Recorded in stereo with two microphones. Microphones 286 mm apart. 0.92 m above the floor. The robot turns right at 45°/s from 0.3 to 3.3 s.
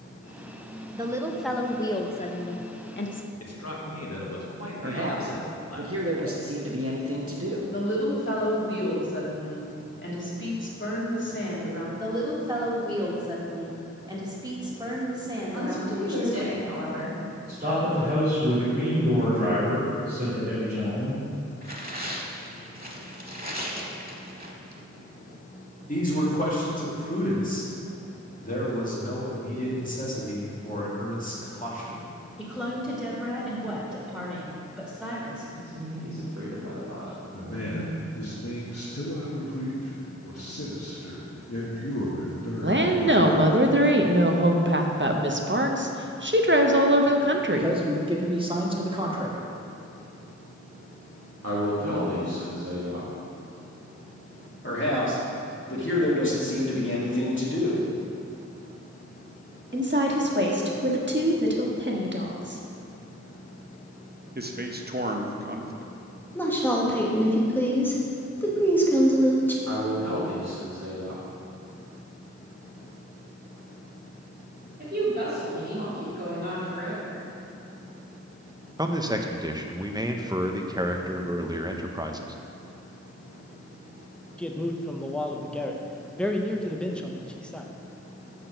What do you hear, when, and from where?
0.9 s a woman speaking: 25° right, 0.7 m; by 3.3 s 85° left, 0.7 m
3.4 s a man speaking: 60° left (ahead or behind), 1.4 m
4.8 s a man speaking: 50° right (ahead or behind), 0.9 m
7.7 s a woman speaking: 40° left (ahead or behind), 2 m
12.0 s a woman speaking: 15° right (ahead or behind), 1.4 m
15.5 s a woman speaking: 80° right, 3.5 m
17.5 s a man speaking: 35° right (ahead or behind), 3.5 m
21.6 s tearing paper: 30° right (ahead or behind), 1.0 m
25.9 s a man speaking: 30° left (ahead or behind), 2 m
32.4 s a woman speaking: centre (ahead or behind), 1.5 m
35.5 s a woman speaking: 70° right (ahead or behind), 1.8 m
37.3 s a man speaking: 55° left (ahead or behind), 1.3 m
42.6 s a woman speaking: 40° right (ahead or behind), 0.7 m
47.5 s a man speaking: 15° right (ahead or behind), 1.2 m
51.4 s a man speaking: 60° right (ahead or behind), 1.4 m
54.6 s a man speaking: 45° left (ahead or behind), 2 m
59.7 s a woman speaking: 40° right (ahead or behind), 1.3 m
64.3 s a man speaking: 35° right (ahead or behind), 0.7 m
66.3 s a woman speaking: 5° left (ahead or behind), 1.3 m
69.7 s a man speaking: 65° right (ahead or behind), 3 m
74.8 s a woman speaking: 35° right (ahead or behind), 3 m
78.8 s a man speaking: 15° right (ahead or behind), 0.5 m
84.4 s a man speaking: 5° left (ahead or behind), 0.6 m